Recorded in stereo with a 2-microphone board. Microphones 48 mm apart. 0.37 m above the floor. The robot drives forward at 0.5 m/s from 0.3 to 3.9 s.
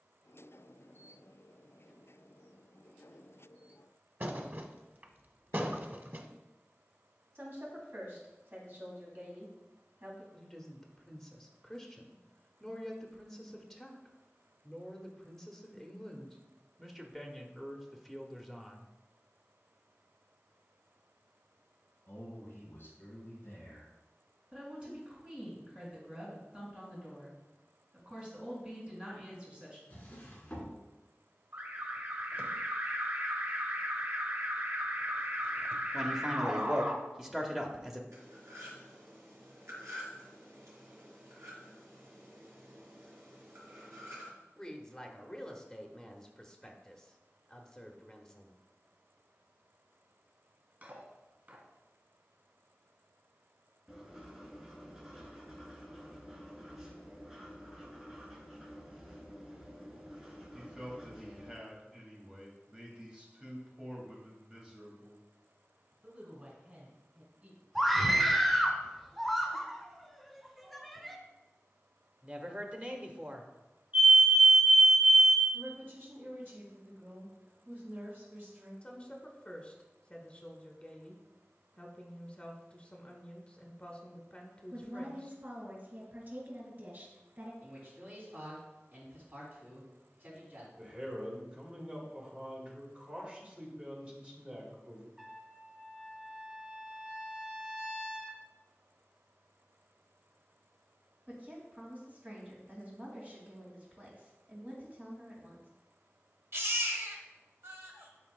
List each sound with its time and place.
4.2 s a thud: 40° right (ahead or behind), 0.7 m
7.3 s a woman speaking: 50° right (ahead or behind), 2 m
10.3 s a woman speaking: 5° left (ahead or behind), 1.1 m
16.8 s a man speaking: centre (ahead or behind), 0.8 m
22.1 s a man speaking: 60° left (ahead or behind), 3.5 m
24.5 s a woman speaking: 20° right (ahead or behind), 3.5 m
29.9 s a drawer: 30° left (ahead or behind), 2 m
31.5 s an alarm: 45° right (ahead or behind), 1.1 m
35.9 s a man speaking: 10° right (ahead or behind), 0.9 m
38.1 s cutlery clinking: 75° right (ahead or behind), 4 m
44.6 s a woman speaking: 10° left (ahead or behind), 0.9 m
50.8 s cutlery clinking: 40° right (ahead or behind), 1.6 m
53.9 s writing: 10° right (ahead or behind), 1.8 m
60.5 s a man speaking: 20° right (ahead or behind), 2 m
66.0 s a woman speaking: 35° right (ahead or behind), 1.6 m
67.8 s a scream: centre (ahead or behind), 0.9 m
72.2 s a man speaking: 30° right (ahead or behind), 0.9 m
73.9 s a fire alarm: 30° right (ahead or behind), 2 m
75.5 s a woman speaking: 45° right (ahead or behind), 2.5 m
78.8 s a woman speaking: 25° left (ahead or behind), 1.0 m
84.7 s a woman speaking: 50° right (ahead or behind), 2.5 m
87.6 s a man speaking: 45° right (ahead or behind), 3.5 m
90.8 s a man speaking: 25° right (ahead or behind), 1.6 m
95.2 s a trumpet: 15° right (ahead or behind), 1.3 m
101.3 s a woman speaking: 35° right (ahead or behind), 3 m
106.5 s a baby crying: 60° right (ahead or behind), 1.1 m